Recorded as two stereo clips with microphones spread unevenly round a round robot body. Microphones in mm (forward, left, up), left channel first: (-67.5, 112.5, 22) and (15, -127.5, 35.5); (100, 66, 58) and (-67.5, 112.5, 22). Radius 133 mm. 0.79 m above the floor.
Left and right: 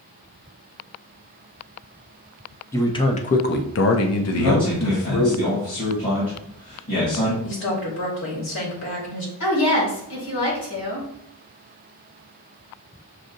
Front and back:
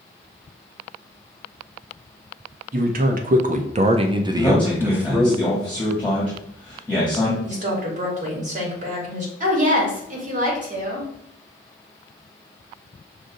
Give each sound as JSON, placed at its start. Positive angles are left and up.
{"t": 2.7, "sound": "a man speaking", "azimuth_deg": -175, "distance_m": 0.8}
{"t": 4.3, "sound": "a man speaking", "azimuth_deg": 75, "distance_m": 1.9}
{"t": 7.4, "sound": "a woman speaking", "azimuth_deg": 125, "distance_m": 2.0}
{"t": 9.4, "sound": "a woman speaking", "azimuth_deg": 125, "distance_m": 2.5}